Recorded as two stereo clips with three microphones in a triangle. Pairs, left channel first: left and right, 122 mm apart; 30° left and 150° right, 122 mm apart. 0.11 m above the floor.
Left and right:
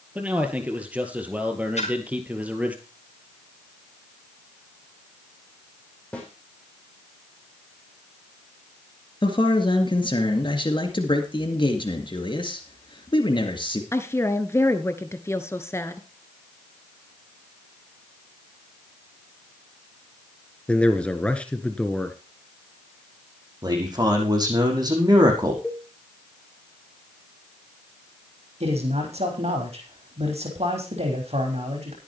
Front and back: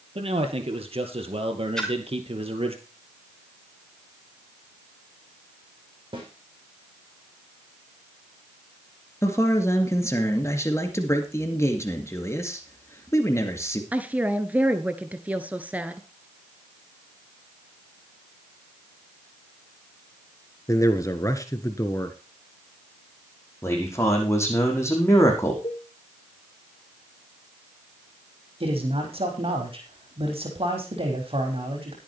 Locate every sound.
0.1 s a man speaking: 165° right, 2 m
1.8 s a splash: 115° left, 3.5 m
6.1 s a snare drum: 170° left, 6 m
9.2 s a man speaking: 85° left, 2 m
13.9 s a woman speaking: 145° left, 1.3 m
20.7 s a man speaking: 20° left, 1.4 m
23.6 s a man speaking: 35° right, 5 m
25.6 s a cowbell: 5° right, 3.5 m
28.6 s a man speaking: 115° right, 5 m